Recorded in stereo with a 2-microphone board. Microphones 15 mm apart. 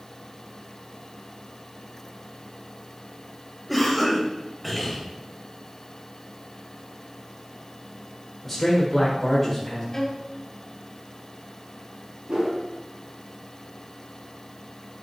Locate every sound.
3.7 s a cough: centre (ahead or behind), 2.5 m
8.4 s a man speaking: 15° left (ahead or behind), 1.5 m
9.9 s a violin: 35° left (ahead or behind), 1.2 m
12.3 s a whoosh: 75° right (ahead or behind), 4.5 m